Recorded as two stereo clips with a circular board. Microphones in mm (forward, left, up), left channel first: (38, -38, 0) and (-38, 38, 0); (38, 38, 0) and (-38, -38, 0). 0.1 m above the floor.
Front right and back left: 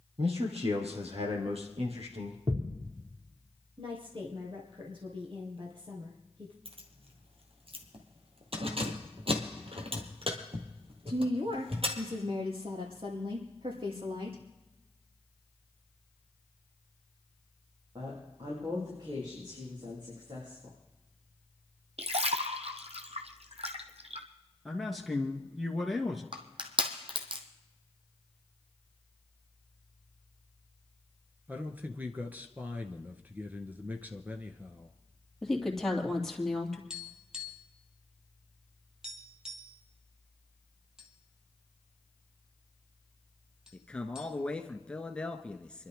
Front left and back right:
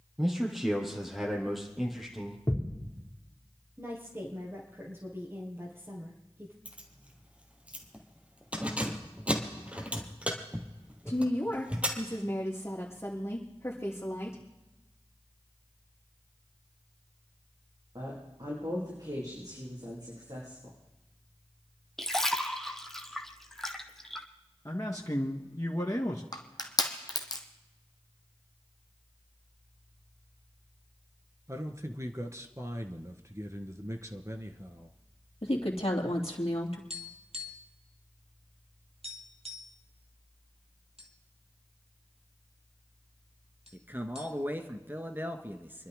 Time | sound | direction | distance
0.2 | a man speaking | 135° left | 3 m
2.5 | a thud | 100° left | 4.5 m
3.8 | a woman speaking | 160° left | 2.5 m
6.7 | keys jangling | 150° left | 2 m
11.1 | a woman speaking | 110° left | 5 m
17.9 | a woman speaking | 175° left | 6.5 m
22.0 | a splash | 130° left | 1.3 m
24.6 | a man speaking | 45° left | 1.5 m
26.3 | crushing | 95° left | 1.5 m
31.5 | a man speaking | 165° right | 1.3 m
35.4 | a woman speaking | 40° left | 2.5 m
36.9 | tapping | 145° right | 1.9 m
43.7 | a man speaking | 110° right | 1.2 m